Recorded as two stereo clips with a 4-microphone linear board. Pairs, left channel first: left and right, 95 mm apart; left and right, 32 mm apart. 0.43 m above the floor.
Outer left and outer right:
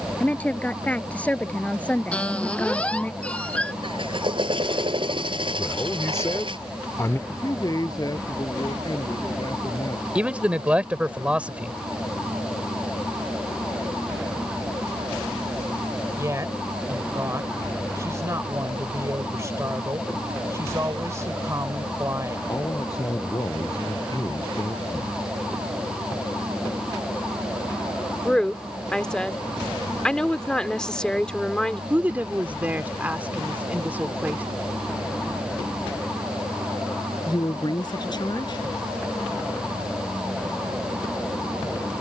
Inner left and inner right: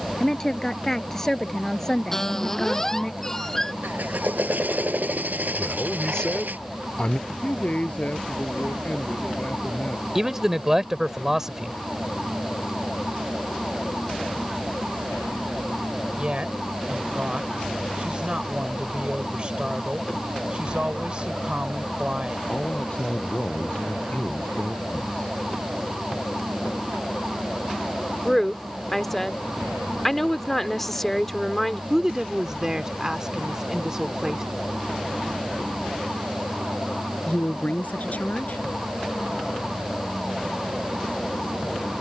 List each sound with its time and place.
0.2 s a woman speaking: 15° left (ahead or behind)
2.1 s a squeak: 15° left (ahead or behind)
3.8 s a drill: 60° right (ahead or behind)
5.6 s a man speaking: 30° left (ahead or behind)
7.3 s a man speaking: 40° left (ahead or behind)
10.2 s a man speaking: 15° right (ahead or behind)
16.2 s a woman speaking: 30° right (ahead or behind)
22.5 s a man speaking: 40° left (ahead or behind)
28.2 s a woman speaking: 10° left (ahead or behind)
31.9 s a woman speaking: 15° right (ahead or behind)
37.2 s a woman speaking: 50° left (ahead or behind)